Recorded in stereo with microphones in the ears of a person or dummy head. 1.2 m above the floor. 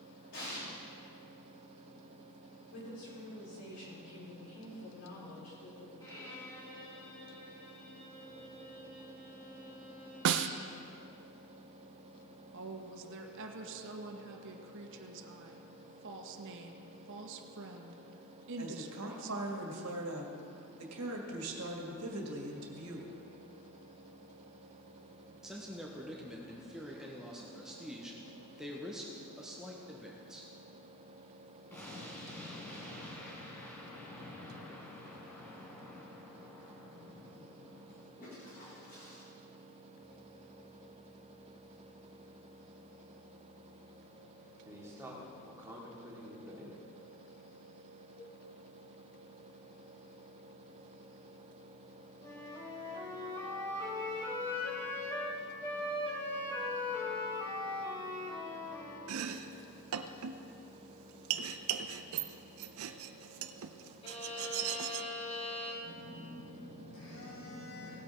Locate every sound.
0.3 s an explosion: 60° left (ahead or behind), 3 m
2.7 s a woman speaking: 85° left, 4 m
6.0 s a violin: 20° left (ahead or behind), 3.5 m
10.2 s a snare drum: 65° right (ahead or behind), 0.5 m
12.5 s a woman speaking: 65° right (ahead or behind), 1.4 m
18.6 s a woman speaking: 85° right, 2 m
25.4 s a man speaking: 5° right (ahead or behind), 1.1 m
31.7 s an explosion: 10° left (ahead or behind), 2 m
38.2 s a toilet flushing: 45° left (ahead or behind), 3 m
44.6 s a man speaking: 15° right (ahead or behind), 2.5 m
48.2 s a cowbell: 60° left (ahead or behind), 2 m
52.2 s a flute: 15° left (ahead or behind), 3 m
59.1 s chopping: 75° right (ahead or behind), 0.5 m
64.0 s a violin: 30° left (ahead or behind), 3 m
65.8 s a phone buzzing: 85° left, 4.5 m